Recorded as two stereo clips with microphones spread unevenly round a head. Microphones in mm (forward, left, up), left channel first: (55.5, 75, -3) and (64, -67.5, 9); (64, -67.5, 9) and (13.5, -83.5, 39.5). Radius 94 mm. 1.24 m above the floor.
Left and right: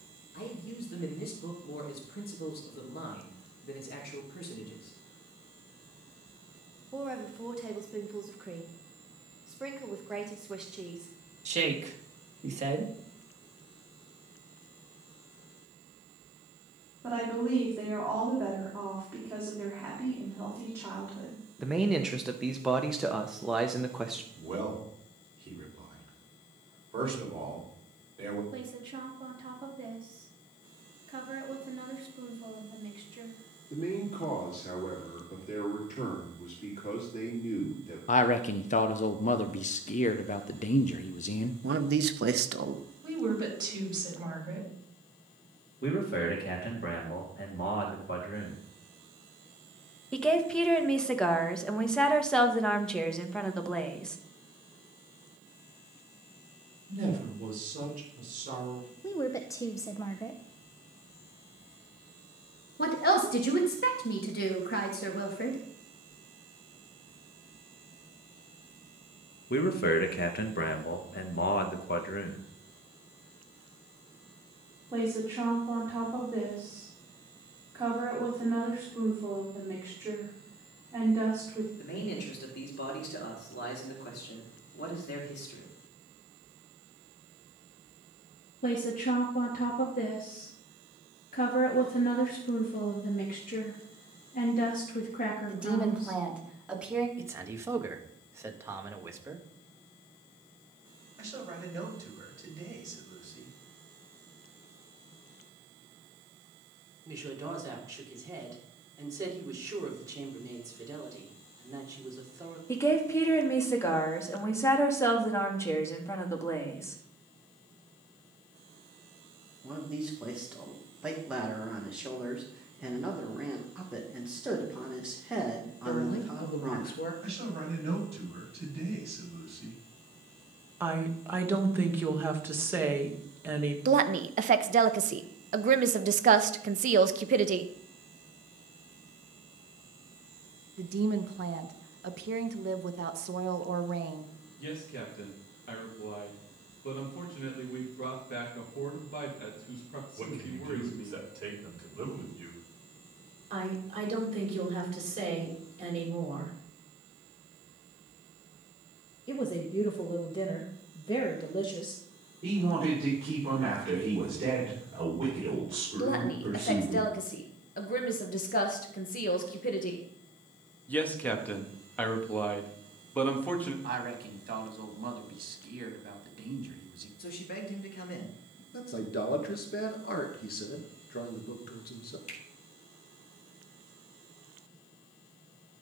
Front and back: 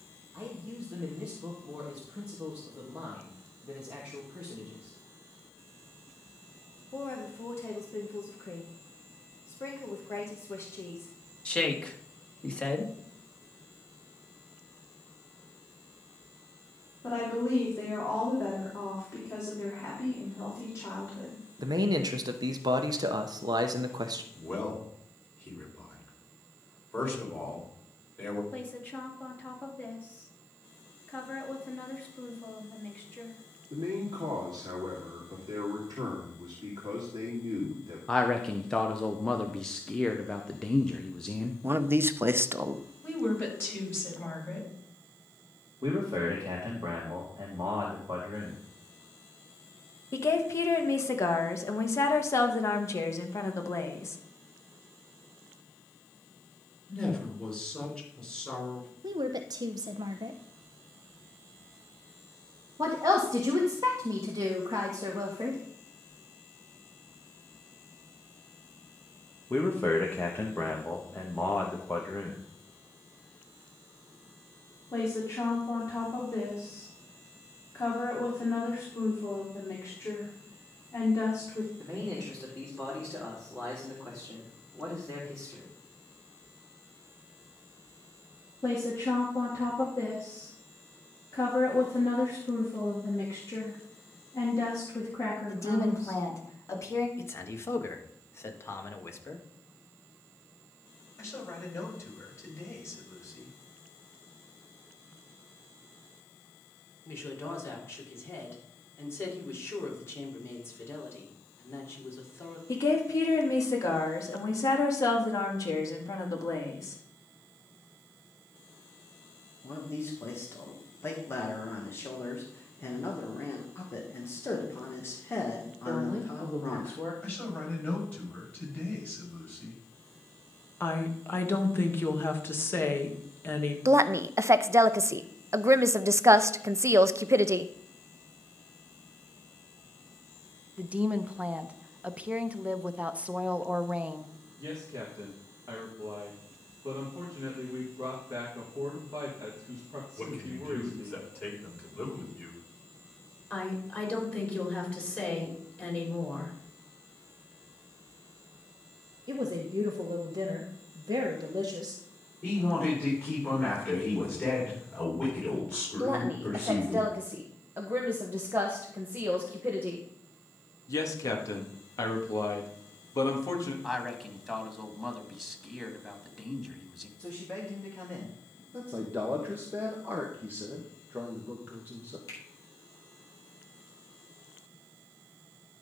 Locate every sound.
0.3 s a man speaking: 110° left, 2 m
6.9 s a woman speaking: straight ahead, 1.3 m
11.4 s a woman speaking: 50° right, 2.0 m
17.0 s a woman speaking: 15° right, 3 m
21.6 s a man speaking: 175° right, 0.8 m
24.3 s a man speaking: 35° right, 4.5 m
28.5 s a woman speaking: 35° right, 3.5 m
33.7 s a man speaking: 145° left, 2.5 m
38.1 s a man speaking: 75° left, 0.5 m
41.6 s a man speaking: 110° right, 0.7 m
43.0 s a woman speaking: 25° right, 6.5 m
45.8 s a man speaking: 130° left, 2 m
50.1 s a woman speaking: 10° left, 1.4 m
56.9 s a woman speaking: 60° right, 3.5 m
59.0 s a woman speaking: 165° left, 0.6 m
62.8 s a woman speaking: 135° left, 1.5 m
69.5 s a man speaking: 90° left, 1.0 m
74.9 s a woman speaking: 20° right, 3 m
81.8 s a man speaking: 105° left, 3 m
88.6 s a woman speaking: 70° left, 1.8 m
95.5 s a woman speaking: 5° right, 2.5 m
97.2 s a man speaking: 15° right, 1.6 m
101.2 s a man speaking: 20° right, 5.5 m
107.0 s a woman speaking: 20° right, 3.5 m
112.7 s a woman speaking: 20° left, 2 m
119.6 s a man speaking: 5° right, 1.7 m
125.8 s a woman speaking: 85° left, 1.7 m
127.2 s a man speaking: 45° right, 6 m
130.8 s a woman speaking: 10° right, 1.7 m
133.8 s a woman speaking: 110° right, 0.6 m
140.8 s a woman speaking: 100° right, 0.8 m
144.6 s a man speaking: 130° left, 1.8 m
150.2 s a man speaking: 35° right, 5.5 m
153.5 s a woman speaking: 45° right, 4 m
159.3 s a woman speaking: 155° left, 1.3 m
162.4 s a man speaking: 40° right, 5 m
166.0 s a woman speaking: 115° left, 1.2 m
170.9 s a man speaking: 15° left, 1.6 m
173.8 s a man speaking: 70° right, 2 m
177.2 s a man speaking: 90° left, 1.9 m
178.7 s a man speaking: 115° left, 1.3 m
182.3 s a finger snap: 60° left, 2.5 m